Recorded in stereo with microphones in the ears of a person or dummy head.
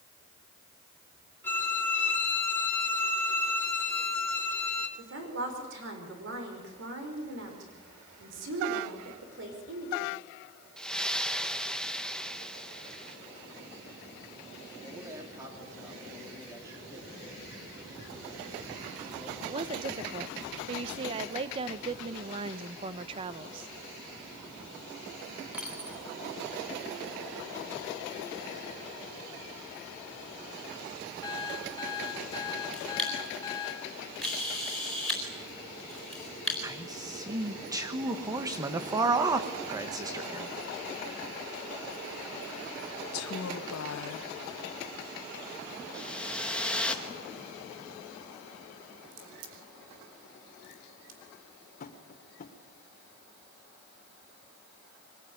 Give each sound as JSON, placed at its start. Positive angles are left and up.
{"t": 1.4, "sound": "a violin", "side_deg": 5, "distance_m": 3.5}
{"t": 5.0, "sound": "a woman speaking", "side_deg": -65, "distance_m": 5.5}
{"t": 10.8, "sound": "a splash", "side_deg": -5, "distance_m": 1.2}
{"t": 14.8, "sound": "a man speaking", "side_deg": -25, "distance_m": 4.0}
{"t": 19.4, "sound": "a woman speaking", "side_deg": -35, "distance_m": 1.1}
{"t": 25.5, "sound": "a dropped coin", "side_deg": -5, "distance_m": 2.0}
{"t": 31.2, "sound": "an alarm clock", "side_deg": 20, "distance_m": 3.0}
{"t": 32.7, "sound": "a camera shutter", "side_deg": 0, "distance_m": 4.5}
{"t": 36.6, "sound": "a man speaking", "side_deg": -20, "distance_m": 1.7}
{"t": 43.1, "sound": "a woman speaking", "side_deg": 85, "distance_m": 1.9}
{"t": 45.9, "sound": "a whoosh", "side_deg": 0, "distance_m": 2.5}
{"t": 49.1, "sound": "a crack", "side_deg": -60, "distance_m": 4.0}
{"t": 51.8, "sound": "tapping", "side_deg": 45, "distance_m": 2.0}